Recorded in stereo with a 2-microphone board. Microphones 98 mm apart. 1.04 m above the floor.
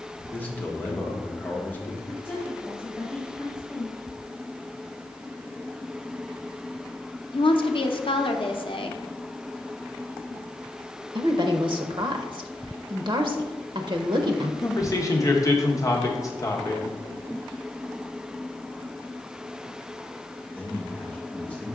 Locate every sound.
0.3 s a man speaking: 15° left (ahead or behind), 1.2 m
2.1 s a woman speaking: 25° left (ahead or behind), 2 m
7.3 s a woman speaking: 60° left (ahead or behind), 0.6 m
11.2 s a woman speaking: 55° right (ahead or behind), 0.6 m
14.6 s a man speaking: 35° left (ahead or behind), 0.9 m
20.5 s a man speaking: 10° left (ahead or behind), 2.0 m